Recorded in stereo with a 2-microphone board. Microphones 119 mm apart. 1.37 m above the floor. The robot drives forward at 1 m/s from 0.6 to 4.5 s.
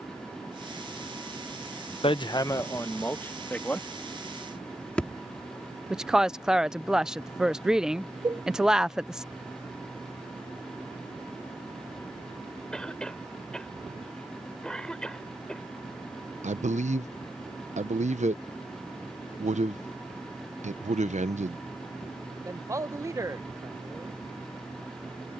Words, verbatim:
Sledgehammer on mulch, take one. Which caused Clara to blush at the first reading and to laugh at the... I believe, I believe it would have, it would have ended. Then follow the leader.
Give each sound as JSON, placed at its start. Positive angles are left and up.
{"t": 2.0, "sound": "hammering", "side_deg": 50}
{"t": 5.9, "sound": "a woman speaking", "side_deg": -5}
{"t": 8.2, "sound": "a cowbell", "side_deg": -35}
{"t": 12.7, "sound": "a cough", "side_deg": 10}
{"t": 16.4, "sound": "a man speaking", "side_deg": -80}
{"t": 22.4, "sound": "a man speaking", "side_deg": -25}